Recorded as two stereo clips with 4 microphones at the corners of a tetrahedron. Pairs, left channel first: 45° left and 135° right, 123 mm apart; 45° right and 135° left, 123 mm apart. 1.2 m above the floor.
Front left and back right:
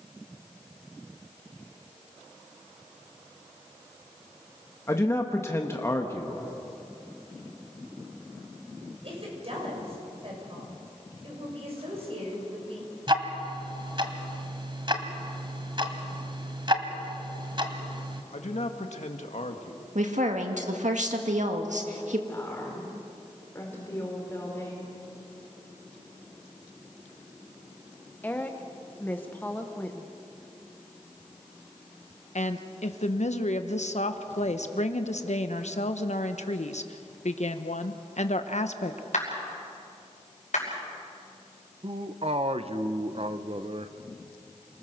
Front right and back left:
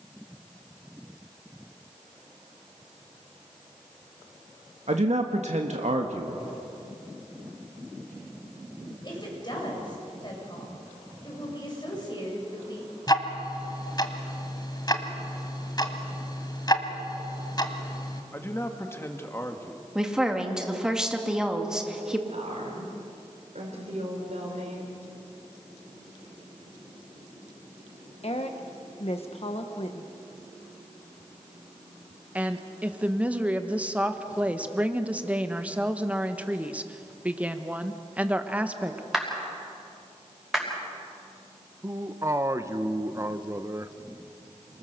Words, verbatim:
I do not pretend to argue. If it does, said Paul, it will be associated with the... I do not pretend to argue. Referring to the first of the oaths, he... Of the old building. Eric, Miss Paula Quinton. And if the misery of this soft place bring and disdain ourselves and our entreaties, began one, and our aspect. Who are you, our brother?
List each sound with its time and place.
4.9 s a man speaking: 110° left, 1.2 m
9.0 s a woman speaking: 95° right, 7 m
13.1 s ticking: 95° right, 1.8 m
18.3 s a man speaking: 25° left, 1.8 m
19.9 s a woman speaking: 140° right, 2 m
22.3 s a woman speaking: 115° left, 4 m
28.2 s a woman speaking: 30° right, 1.1 m
32.4 s a woman speaking: 60° left, 1.1 m
39.1 s a clap: 45° left, 5.5 m
41.8 s a man speaking: 165° right, 1.0 m